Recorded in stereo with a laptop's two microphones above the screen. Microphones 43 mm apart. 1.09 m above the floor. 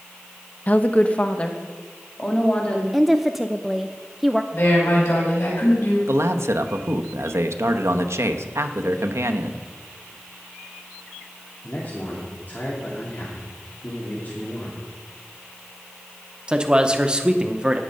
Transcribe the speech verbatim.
Tell the good father. Onawanna. Indefatigably, he worked. There, my darling, that couldn't do. The lad set up a booth as they started on the chase after their companion. The next morning, tired but unhappy, Goon reached New York. Such was her sweeping verdict.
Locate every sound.
0.7 s a woman speaking: 30° left (ahead or behind), 0.6 m; by 2.8 s 25° left (ahead or behind), 3 m
2.9 s a woman speaking: 5° right (ahead or behind), 0.6 m
4.5 s a woman speaking: 80° left, 6.5 m
6.1 s a man speaking: 80° right, 0.9 m
11.6 s a man speaking: 45° left (ahead or behind), 3.5 m
16.5 s a man speaking: 20° right (ahead or behind), 0.8 m